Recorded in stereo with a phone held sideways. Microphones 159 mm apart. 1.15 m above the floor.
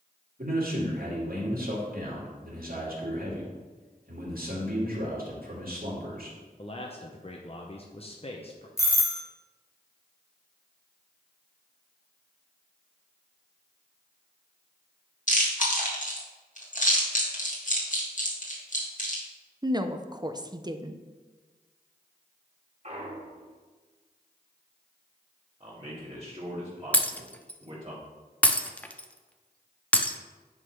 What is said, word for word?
But no sooner had he lain himself down than his eyes grew heavy, and when the sunbeams roused him from his slumbers, the last of the great lobbies was space for No, of course he didn't. I'll make it as short as possible. We're talking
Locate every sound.
0.4 s a man speaking: 65° right (ahead or behind), 2.5 m
6.6 s a man speaking: 40° left (ahead or behind), 0.8 m
8.8 s a doorbell: 20° left (ahead or behind), 0.9 m
15.3 s chewing: 55° left (ahead or behind), 2 m
19.6 s a woman speaking: 25° right (ahead or behind), 0.5 m
22.8 s a clunk: 50° right (ahead or behind), 2.5 m
25.6 s a man speaking: 30° right (ahead or behind), 2 m
26.9 s breaking glass: 10° left (ahead or behind), 0.6 m